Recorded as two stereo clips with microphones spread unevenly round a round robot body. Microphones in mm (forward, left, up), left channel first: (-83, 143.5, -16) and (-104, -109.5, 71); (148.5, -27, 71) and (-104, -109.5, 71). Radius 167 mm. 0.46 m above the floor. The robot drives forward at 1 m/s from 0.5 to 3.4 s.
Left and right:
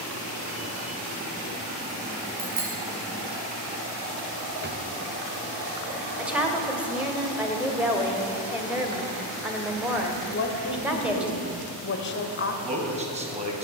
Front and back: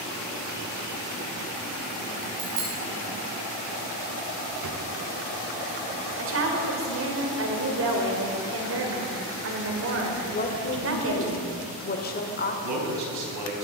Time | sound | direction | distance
2.4 | a bicycle bell | 135° right | 4 m
4.6 | a drawer | 150° right | 1.2 m
6.2 | a woman speaking | 170° left | 2.5 m
10.3 | a woman speaking | 70° left | 1.6 m
12.6 | a man speaking | 165° right | 4 m